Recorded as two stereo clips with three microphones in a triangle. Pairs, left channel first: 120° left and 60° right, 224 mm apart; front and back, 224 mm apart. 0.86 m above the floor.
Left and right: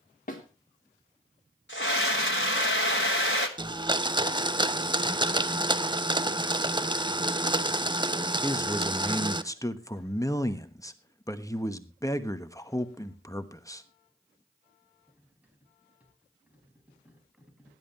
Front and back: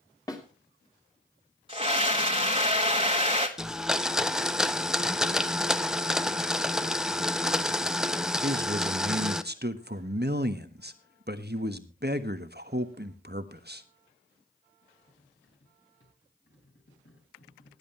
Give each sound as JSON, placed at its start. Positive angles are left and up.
{"t": 0.3, "sound": "a snare drum", "azimuth_deg": 75, "distance_m": 2.5}
{"t": 1.7, "sound": "a scream", "azimuth_deg": 120, "distance_m": 1.7}
{"t": 3.6, "sound": "a blender", "azimuth_deg": -95, "distance_m": 0.7}
{"t": 8.4, "sound": "a man speaking", "azimuth_deg": -170, "distance_m": 1.2}
{"t": 15.1, "sound": "cutlery clinking", "azimuth_deg": 25, "distance_m": 4.5}